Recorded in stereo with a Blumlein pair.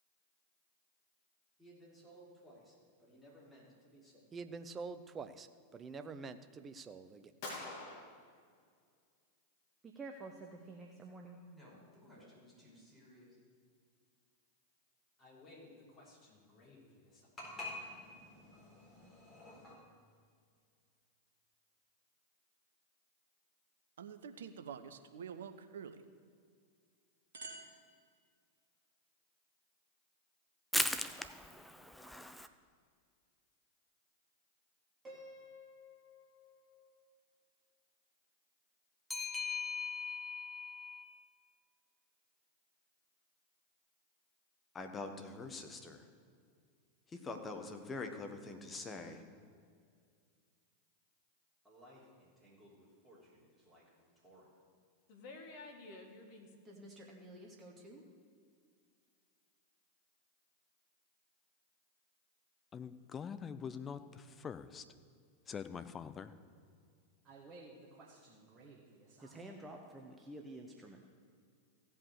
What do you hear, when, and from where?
1.6 s a man speaking: 5° right, 5.5 m; by 4.2 s 10° left, 4 m
4.3 s a man speaking: 20° right, 0.6 m
7.4 s a gunshot: 45° left, 2.5 m
9.8 s a woman speaking: 20° right, 0.9 m
11.5 s a woman speaking: 5° right, 5.5 m
15.2 s a man speaking: 25° left, 4.5 m
17.4 s dishes clattering: 20° left, 4 m
24.0 s a man speaking: 60° right, 0.7 m
27.3 s a clink: 60° right, 1.7 m
30.7 s crushing: straight ahead, 0.5 m
35.0 s a piano: 20° right, 3 m
39.1 s a bell: 5° left, 1.1 m
44.8 s a man speaking: 15° left, 1.2 m
51.6 s a man speaking: 5° right, 3.5 m
55.1 s a woman speaking: 45° left, 1.9 m
56.6 s a woman speaking: 20° right, 2.5 m
62.7 s a man speaking: 20° left, 0.6 m
67.2 s a man speaking: 25° right, 1.7 m
69.2 s a man speaking: 10° right, 0.9 m